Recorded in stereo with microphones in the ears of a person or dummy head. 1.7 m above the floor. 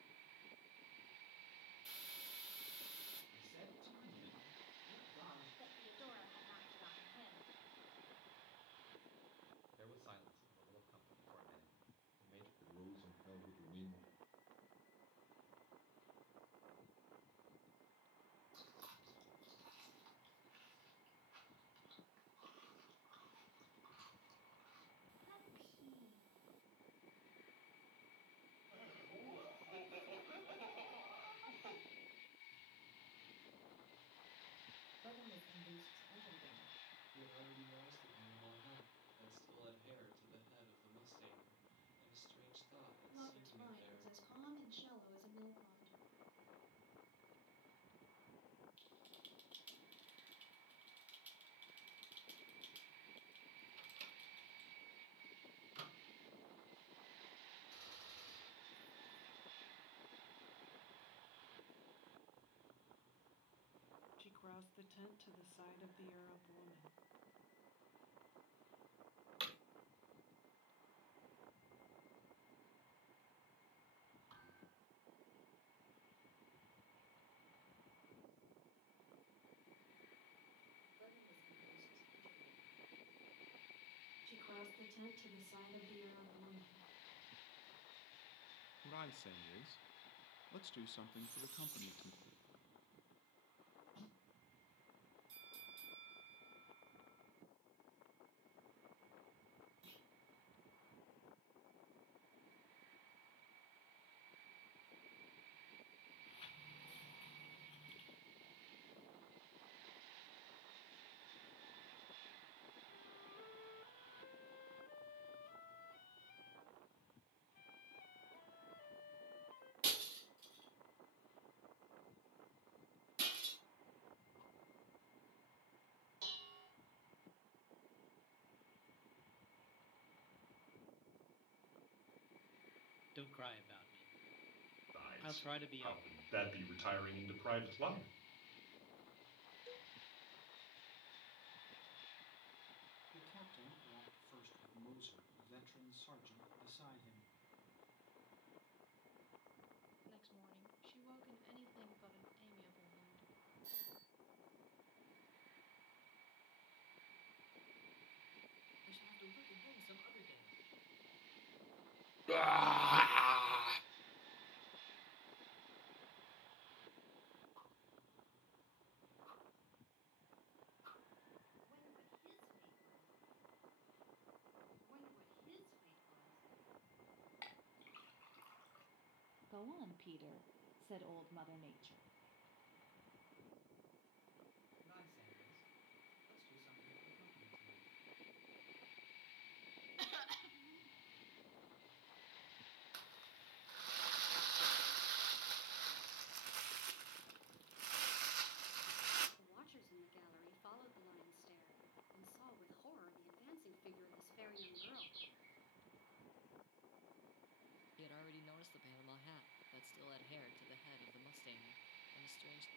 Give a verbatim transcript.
There was silence in the little company for a minute. The major rose and fell with the wind. Robin was convinced something. You already noticed that you were home. And still had hair to the head of the Mustang, and a strange thought that Not seemed to be there. It's as calm and shallow as a mill pond. She crossed the tent to the side of the Arab woman. She crossed the tent to the side of the Arab woman. What I say is, let's do something for the company tonight. Don't cry about me. Besides, I'll try to be how would that be retiring into private life? The captain walked first with Moser, a veteran sergeant, beside him. Next morning, she woke in anything but an amiable mood. I shall have to look again some other day. Ah! Wonder what his fate was. Wonder what his fate was. Go on, Peter, said Old Mother Nature. What I say is, let's do something for the company tonight. In the gallery followed the lion's stare and saw with horror the advancing figure of this fair young girl. He had already noticed the Panama hat that still had hair to the head of the Mustang, and a strange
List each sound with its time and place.
1.9 s a hiss: centre (ahead or behind), 3 m
3.3 s a man speaking: 85° right, 3 m
5.6 s a woman speaking: 5° left (ahead or behind), 3.5 m
9.8 s a man speaking: 30° right (ahead or behind), 1.7 m
12.6 s a man speaking: 10° left (ahead or behind), 1.3 m
18.5 s chewing: 60° right (ahead or behind), 2.5 m
25.1 s a child speaking: 55° right (ahead or behind), 1.1 m
28.7 s laughter: 35° right (ahead or behind), 2.5 m
35.0 s a woman speaking: 20° right (ahead or behind), 1.5 m
37.1 s a man speaking: 35° right (ahead or behind), 4 m
43.1 s a woman speaking: 70° right (ahead or behind), 3.5 m
48.8 s typing on a keyboard: 5° right (ahead or behind), 1.9 m
53.8 s a microwave: 40° right (ahead or behind), 1.4 m
57.7 s a gunshot: 65° right (ahead or behind), 5 m
64.2 s a woman speaking: 35° left (ahead or behind), 0.7 m
69.4 s hammering: 30° right (ahead or behind), 1.7 m
74.3 s a thud: 70° right (ahead or behind), 6 m
81.0 s a woman speaking: 75° right (ahead or behind), 6 m
84.2 s a woman speaking: 35° right (ahead or behind), 4 m
88.8 s a man speaking: 55° left (ahead or behind), 0.6 m
91.1 s a squeak: 40° right (ahead or behind), 3 m
94.0 s a snare drum: 35° right (ahead or behind), 1.7 m
95.3 s a bell: 60° right (ahead or behind), 2 m
99.8 s a clunk: 30° right (ahead or behind), 0.9 m
106.1 s a sliding door: 25° left (ahead or behind), 0.5 m
112.9 s a flute: 45° left (ahead or behind), 0.9 m
119.8 s breaking glass: 50° right (ahead or behind), 3.5 m
124.4 s a whoosh: 45° left (ahead or behind), 2 m
126.2 s dishes clattering: 40° right (ahead or behind), 1.0 m
133.2 s a man speaking: 10° left (ahead or behind), 0.9 m
134.9 s a man speaking: 60° right (ahead or behind), 3 m
139.7 s a cowbell: 25° right (ahead or behind), 0.7 m
143.1 s a man speaking: 15° left (ahead or behind), 2.5 m
150.1 s a woman speaking: 5° left (ahead or behind), 2 m
153.6 s a doorbell: 10° right (ahead or behind), 1.3 m
158.9 s a man speaking: 75° left (ahead or behind), 1.3 m
162.3 s a scream: 5° left (ahead or behind), 1.2 m
167.6 s a whoosh: 15° right (ahead or behind), 2.5 m
171.6 s a woman speaking: 45° right (ahead or behind), 2.5 m
174.8 s a woman speaking: 50° right (ahead or behind), 2.5 m
177.4 s a clink: 5° left (ahead or behind), 1.3 m
179.5 s a woman speaking: 25° right (ahead or behind), 0.5 m
184.8 s a man speaking: 60° right (ahead or behind), 5.5 m
190.0 s a cough: 60° right (ahead or behind), 0.7 m
192.9 s crumpling: 50° right (ahead or behind), 0.6 m
199.4 s a woman speaking: 45° left (ahead or behind), 0.7 m
204.4 s a bird: 85° right, 3 m
208.0 s a man speaking: 60° left (ahead or behind), 0.5 m